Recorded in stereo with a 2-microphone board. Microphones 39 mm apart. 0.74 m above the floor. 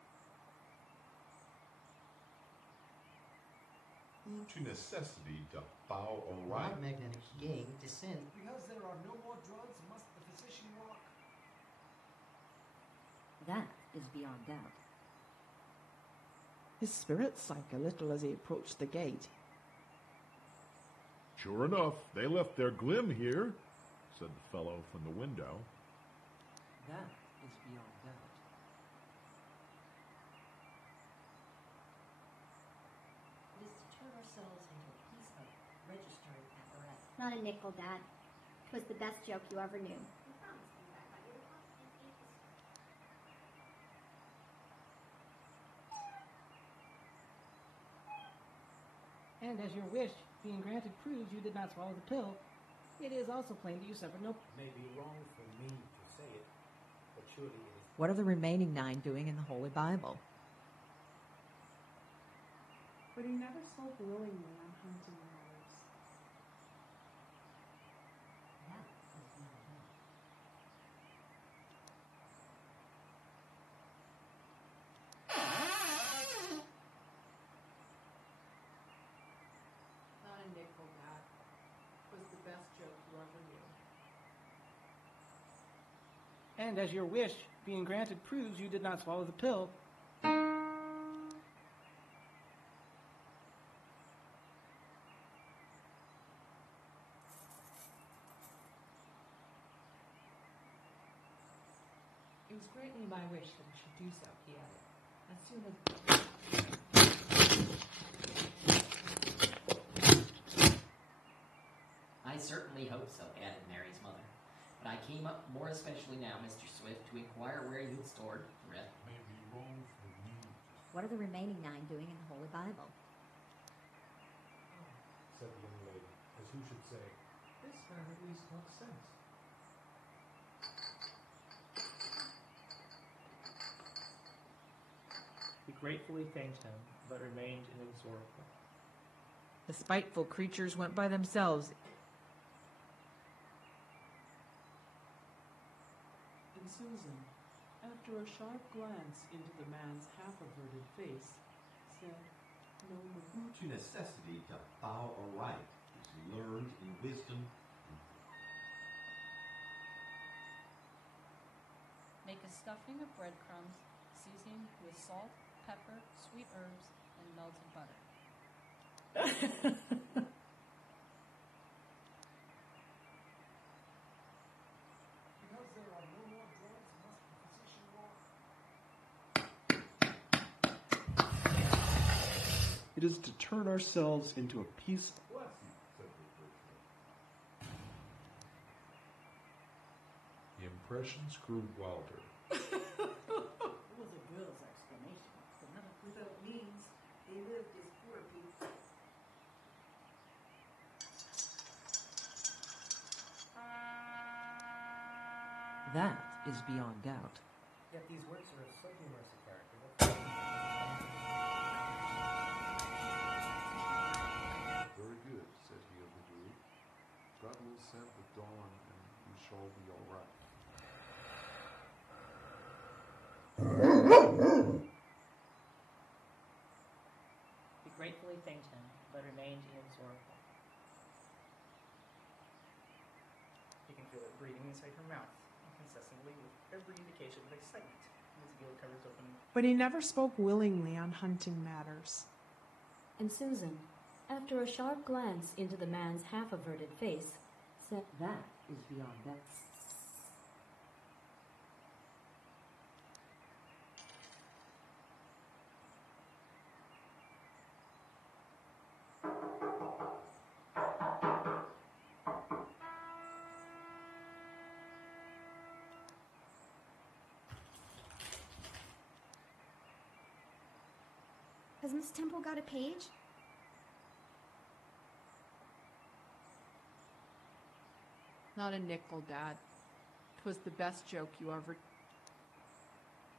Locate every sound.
4.2 s a man speaking: 40° right (ahead or behind), 3.5 m
6.5 s a man speaking: 30° right (ahead or behind), 2.5 m
8.3 s a man speaking: 5° right (ahead or behind), 5 m
13.4 s a woman speaking: 50° left (ahead or behind), 1.3 m
16.8 s a woman speaking: 25° left (ahead or behind), 0.5 m
21.4 s a man speaking: 45° left (ahead or behind), 0.6 m
26.8 s a woman speaking: 5° left (ahead or behind), 1.7 m
33.5 s a man speaking: 80° right, 3.5 m
37.2 s a woman speaking: 50° left (ahead or behind), 1.3 m
40.2 s a woman speaking: 75° right (ahead or behind), 7.5 m
45.9 s a cat meowing: 55° left (ahead or behind), 2.5 m
49.4 s a man speaking: 20° left (ahead or behind), 0.8 m
54.5 s a man speaking: 65° left (ahead or behind), 2.5 m
58.0 s a woman speaking: 20° left (ahead or behind), 0.5 m
63.2 s a woman speaking: 55° left (ahead or behind), 1.4 m
68.6 s a woman speaking: 75° right (ahead or behind), 7.5 m
75.3 s a cupboard door: 40° right (ahead or behind), 1.6 m
80.2 s a woman speaking: 70° right (ahead or behind), 3 m
86.6 s a man speaking: 40° left (ahead or behind), 0.9 m
90.2 s a guitar: 35° right (ahead or behind), 2.5 m
97.2 s a dropped coin: centre (ahead or behind), 2 m
102.5 s a woman speaking: 35° left (ahead or behind), 3 m
105.9 s scissors: 45° right (ahead or behind), 0.7 m
112.2 s a man speaking: 15° right (ahead or behind), 5 m
119.0 s a man speaking: 5° left (ahead or behind), 5 m
120.9 s a woman speaking: 10° left (ahead or behind), 0.8 m
124.7 s a man speaking: 55° right (ahead or behind), 3 m
130.6 s a clink: 25° left (ahead or behind), 0.9 m
135.7 s a man speaking: 65° right (ahead or behind), 1.4 m
139.7 s a woman speaking: 25° right (ahead or behind), 0.6 m
141.8 s a snare drum: 60° right (ahead or behind), 5.5 m
146.6 s a woman speaking: 25° right (ahead or behind), 1.8 m
153.3 s a man speaking: 60° right (ahead or behind), 5 m
158.2 s a trumpet: 50° left (ahead or behind), 1.7 m
162.2 s a woman speaking: 5° left (ahead or behind), 1.4 m
169.2 s a giggle: 75° left (ahead or behind), 0.7 m
175.4 s a man speaking: 60° right (ahead or behind), 5 m
179.3 s a clap: 35° left (ahead or behind), 0.9 m
181.1 s a sliding door: 55° right (ahead or behind), 5 m
183.0 s a man speaking: 55° left (ahead or behind), 0.9 m
185.3 s a man speaking: 70° right (ahead or behind), 2.5 m
187.6 s an explosion: 70° right (ahead or behind), 3 m
190.6 s a man speaking: 30° right (ahead or behind), 2 m
192.5 s a giggle: 5° right (ahead or behind), 1.7 m
193.9 s a man speaking: 45° left (ahead or behind), 1.6 m
196.0 s a woman speaking: 70° left (ahead or behind), 4.5 m
198.6 s a thud: 70° right (ahead or behind), 5 m
201.0 s cutlery clinking: 10° right (ahead or behind), 1.4 m
203.6 s a trumpet: 5° left (ahead or behind), 2.5 m
205.9 s a woman speaking: 10° left (ahead or behind), 0.8 m
207.9 s a man speaking: 65° left (ahead or behind), 2 m
210.0 s an alarm: 5° left (ahead or behind), 1.6 m
214.9 s a man speaking: 20° right (ahead or behind), 2.5 m
220.3 s breathing: 65° left (ahead or behind), 2.5 m
223.6 s a dog barking: 15° right (ahead or behind), 1.1 m
227.8 s a man speaking: 40° right (ahead or behind), 1.8 m
233.9 s a man speaking: 15° left (ahead or behind), 2.5 m
239.6 s a woman speaking: 20° right (ahead or behind), 0.8 m
243.2 s a woman speaking: 45° left (ahead or behind), 1.3 m
248.1 s a woman speaking: 65° right (ahead or behind), 1.7 m
249.5 s keys jangling: 80° right, 3.5 m
254.0 s a dropped coin: 70° right (ahead or behind), 3.5 m
259.2 s knocking: 20° left (ahead or behind), 4.5 m
262.8 s a trumpet: 25° left (ahead or behind), 4.5 m
267.5 s tearing paper: 30° right (ahead or behind), 4 m
271.8 s a woman speaking: 5° right (ahead or behind), 1.0 m
278.6 s a woman speaking: 10° left (ahead or behind), 0.6 m